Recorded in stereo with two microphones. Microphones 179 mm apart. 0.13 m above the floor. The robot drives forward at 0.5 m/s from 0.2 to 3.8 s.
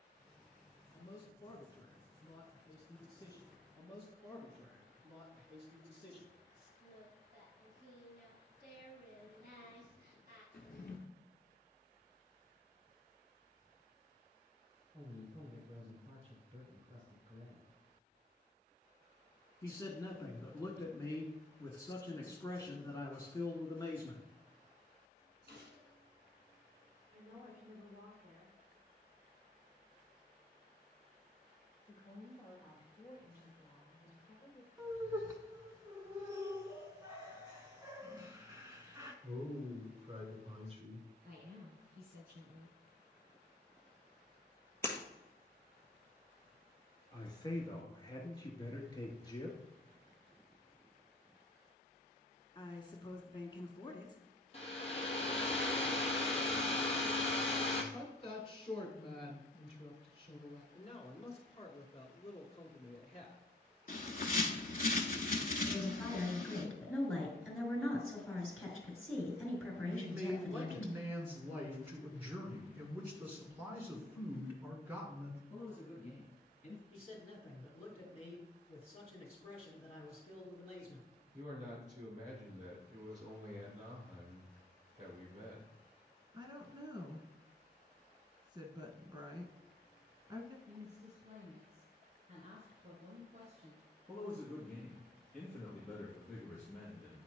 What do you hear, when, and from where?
0.9 s a man speaking: 20° left (ahead or behind), 1.2 m
3.8 s a man speaking: centre (ahead or behind), 2 m
6.8 s singing: 60° right (ahead or behind), 2.5 m
10.5 s a drawer: 65° left (ahead or behind), 0.9 m
14.9 s a man speaking: 30° right (ahead or behind), 1.9 m
19.6 s a man speaking: 20° left (ahead or behind), 1.1 m
25.5 s a gunshot: 70° right (ahead or behind), 2 m
27.1 s a woman speaking: 45° right (ahead or behind), 3 m
31.9 s a woman speaking: 25° left (ahead or behind), 3 m
34.8 s laughter: 15° right (ahead or behind), 1.1 m
39.2 s a man speaking: 30° right (ahead or behind), 1.7 m
41.2 s a woman speaking: 55° right (ahead or behind), 2.5 m
44.8 s breaking glass: 15° left (ahead or behind), 1.4 m
47.1 s a man speaking: 25° left (ahead or behind), 1.7 m
52.5 s a woman speaking: 25° left (ahead or behind), 1.1 m
54.5 s a hair dryer: 35° left (ahead or behind), 1.1 m
57.9 s a woman speaking: 30° left (ahead or behind), 1.8 m
60.7 s a man speaking: 35° left (ahead or behind), 1.3 m
63.9 s a bird: 50° left (ahead or behind), 0.8 m
65.7 s a woman speaking: 15° left (ahead or behind), 1.7 m
69.9 s a man speaking: 10° right (ahead or behind), 1.7 m
75.5 s a man speaking: 40° left (ahead or behind), 2 m
76.9 s a man speaking: 35° left (ahead or behind), 3 m
81.3 s a man speaking: 45° right (ahead or behind), 2.5 m
86.3 s a woman speaking: 25° right (ahead or behind), 1.2 m
90.7 s a woman speaking: 40° right (ahead or behind), 1.5 m
94.1 s a man speaking: centre (ahead or behind), 2.5 m